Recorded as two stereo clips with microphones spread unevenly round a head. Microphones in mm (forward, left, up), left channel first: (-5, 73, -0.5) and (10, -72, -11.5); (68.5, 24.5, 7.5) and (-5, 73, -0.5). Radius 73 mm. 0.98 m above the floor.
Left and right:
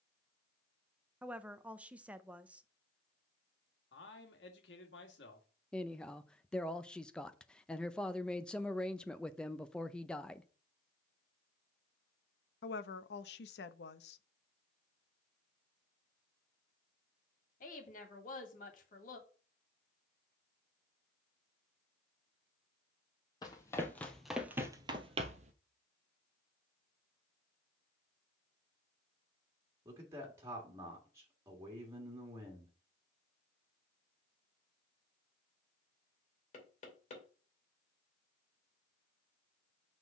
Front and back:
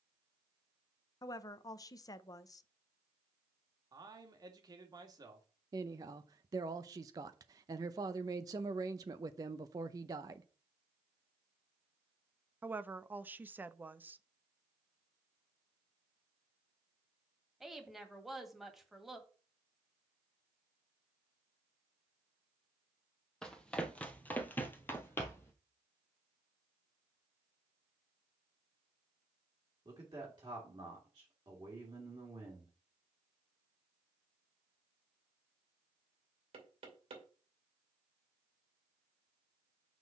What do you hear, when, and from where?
1.2 s a woman speaking: 15° right, 0.5 m
3.9 s a man speaking: 105° left, 1.9 m
5.7 s a woman speaking: straight behind, 0.5 m
12.6 s a woman speaking: 75° left, 0.7 m
17.6 s a woman speaking: 60° left, 1.9 m
23.4 s running footsteps: 40° left, 1.5 m; by 25.5 s 85° right, 1.3 m
29.9 s a man speaking: 155° right, 1.7 m
36.5 s knocking: 140° left, 2.5 m